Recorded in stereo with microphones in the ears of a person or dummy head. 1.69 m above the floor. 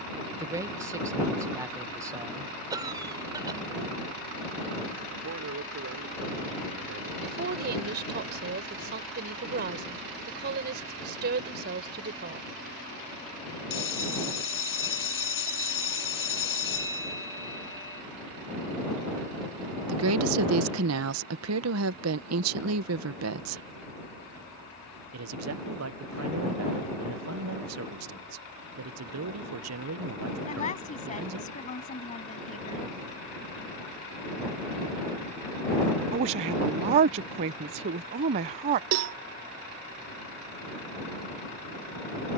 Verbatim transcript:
The very six months back in the sun. Before the English topsails had sunk beneath the horizon, the colonists bestirred themselves to depart. The greatest of these canals appear to have been anciently riverbeds. It is exactly like the primary battery in a fundamental circumstance, but its ability for generating electric current. At last he said, just scribbling something on a bit of paper. I wish I had a large acquaintance here with all my heart.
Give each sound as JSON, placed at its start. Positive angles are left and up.
{"t": 0.4, "sound": "a man speaking", "side_deg": -20}
{"t": 2.7, "sound": "a cough", "side_deg": -20}
{"t": 5.2, "sound": "a man speaking", "side_deg": -65}
{"t": 7.2, "sound": "a woman speaking", "side_deg": -55}
{"t": 13.7, "sound": "a bell", "side_deg": 25}
{"t": 19.9, "sound": "a woman speaking", "side_deg": -80}
{"t": 25.1, "sound": "a man speaking", "side_deg": -85}
{"t": 30.5, "sound": "a woman speaking", "side_deg": 40}
{"t": 36.1, "sound": "a woman speaking", "side_deg": -30}
{"t": 38.9, "sound": "a cowbell", "side_deg": -65}